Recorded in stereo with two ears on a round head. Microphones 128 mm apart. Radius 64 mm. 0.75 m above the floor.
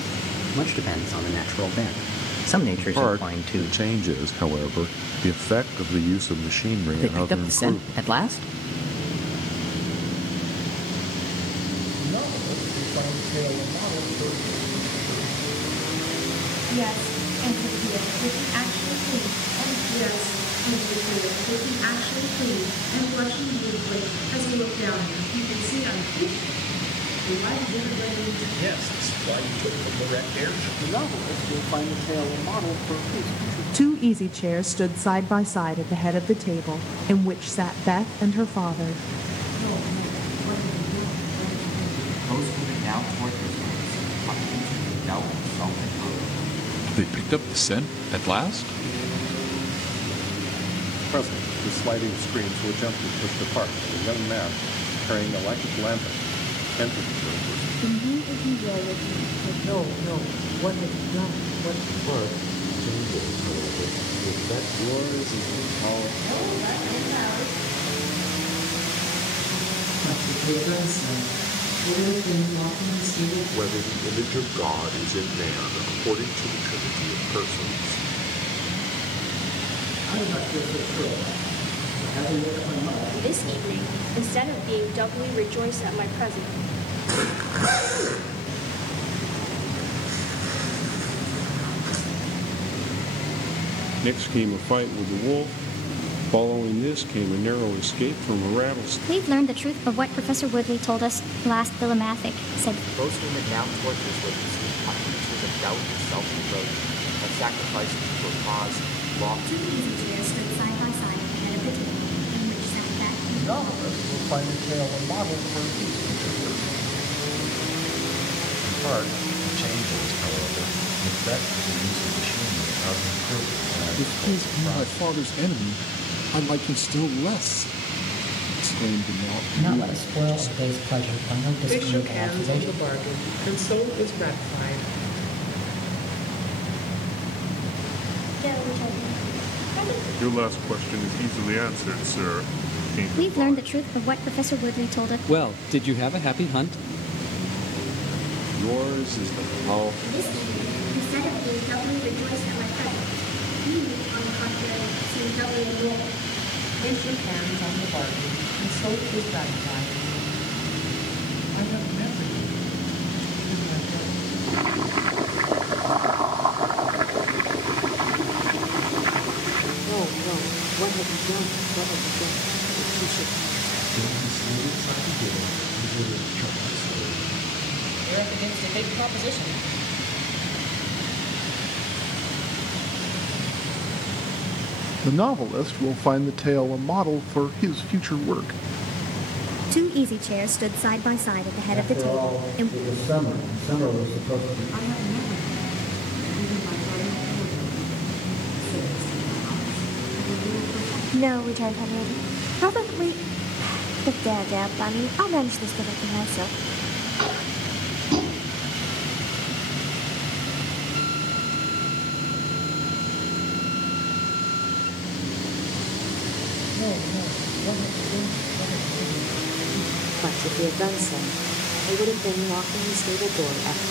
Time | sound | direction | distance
0.5 | a man speaking | 25° left (ahead or behind) | 2.5 m
2.8 | a man speaking | 20° right (ahead or behind) | 0.6 m
6.9 | a man speaking | 15° right (ahead or behind) | 0.6 m
12.0 | a man speaking | 65° right (ahead or behind) | 3.5 m
16.7 | a woman speaking | 10° right (ahead or behind) | 7 m
19.9 | a woman speaking | 85° left | 9.5 m
25.3 | a woman speaking | 60° left (ahead or behind) | 9.5 m
28.6 | a man speaking | 65° right (ahead or behind) | 3 m
30.8 | a man speaking | 25° left (ahead or behind) | 2 m
33.7 | a woman speaking | centre (ahead or behind) | 0.6 m
39.6 | a woman speaking | 70° left (ahead or behind) | 5.5 m
42.3 | a man speaking | 15° right (ahead or behind) | 7 m
46.9 | a man speaking | centre (ahead or behind) | 0.6 m
51.1 | a man speaking | 20° left (ahead or behind) | 1.4 m
57.8 | a woman speaking | 35° left (ahead or behind) | 1.3 m
59.6 | a woman speaking | 25° left (ahead or behind) | 3.5 m
61.9 | a man speaking | 35° left (ahead or behind) | 2 m
64.7 | a man speaking | 55° left (ahead or behind) | 1.6 m
66.2 | a woman speaking | 60° right (ahead or behind) | 6.5 m
70.0 | a woman speaking | 80° left | 9 m
73.5 | a man speaking | 20° right (ahead or behind) | 2.5 m
80.1 | a man speaking | 10° right (ahead or behind) | 10 m
83.1 | a woman speaking | 55° right (ahead or behind) | 2.5 m
87.1 | a zipper | 20° right (ahead or behind) | 5.5 m
94.0 | a man speaking | 45° right (ahead or behind) | 0.7 m
99.1 | a woman speaking | centre (ahead or behind) | 1.1 m
103.0 | a man speaking | 25° right (ahead or behind) | 2 m
109.5 | a woman speaking | 80° right | 5 m
113.3 | a man speaking | 5° right (ahead or behind) | 4.5 m
118.7 | a man speaking | 5° left (ahead or behind) | 4.5 m
124.0 | a man speaking | 40° left (ahead or behind) | 1.1 m
129.6 | a man speaking | 30° right (ahead or behind) | 4.5 m
131.7 | a woman speaking | 75° left (ahead or behind) | 3 m
138.3 | a woman speaking | 50° left (ahead or behind) | 4 m
140.2 | a man speaking | 15° right (ahead or behind) | 0.7 m
143.2 | a woman speaking | 55° left (ahead or behind) | 0.9 m
145.3 | a man speaking | 45° left (ahead or behind) | 0.6 m
148.6 | a man speaking | 40° right (ahead or behind) | 1.2 m
150.0 | a woman speaking | 80° right | 10 m
156.8 | a woman speaking | 20° left (ahead or behind) | 6 m
161.5 | a woman speaking | 60° left (ahead or behind) | 4 m
164.5 | boiling | 30° right (ahead or behind) | 0.8 m
169.8 | a woman speaking | 35° left (ahead or behind) | 2 m
173.9 | a man speaking | 60° right (ahead or behind) | 6 m
178.1 | a woman speaking | 50° right (ahead or behind) | 3 m
185.0 | a man speaking | 5° right (ahead or behind) | 0.6 m
189.7 | a woman speaking | 60° right (ahead or behind) | 0.7 m
191.7 | a man speaking | 15° right (ahead or behind) | 9.5 m
194.7 | a woman speaking | 10° left (ahead or behind) | 8 m
201.1 | a woman speaking | 20° right (ahead or behind) | 1.2 m
207.2 | tapping | 35° right (ahead or behind) | 6.5 m
210.9 | a flute | 50° left (ahead or behind) | 0.6 m
216.8 | a woman speaking | 45° left (ahead or behind) | 3 m
220.2 | a woman speaking | 20° right (ahead or behind) | 2.0 m